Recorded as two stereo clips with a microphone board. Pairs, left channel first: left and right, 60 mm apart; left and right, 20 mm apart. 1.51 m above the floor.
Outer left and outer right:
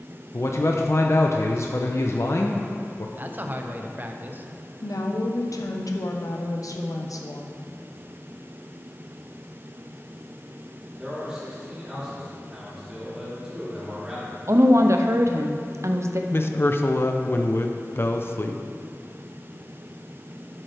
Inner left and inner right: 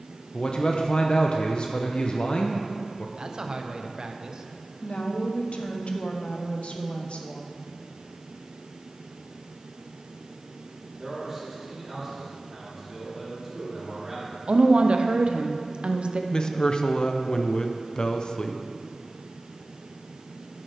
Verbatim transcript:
What you have to find out is whether he is lying or... That's a hard way to practice. Now we'll return to our matter of Sir Lancelot. There are sixteen houses in town still, and two of them are rafters. Onuwanda heard him and was bitten. Miss Ursula Winwood fell asleep.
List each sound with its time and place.
0.3 s a man speaking: 55° left (ahead or behind), 0.7 m
3.2 s a man speaking: 35° right (ahead or behind), 0.7 m
4.8 s a woman speaking: 75° left (ahead or behind), 1.1 m
11.0 s a man speaking: 15° right (ahead or behind), 3.5 m
14.5 s a woman speaking: 55° right (ahead or behind), 0.6 m
16.3 s a man speaking: 45° left (ahead or behind), 0.7 m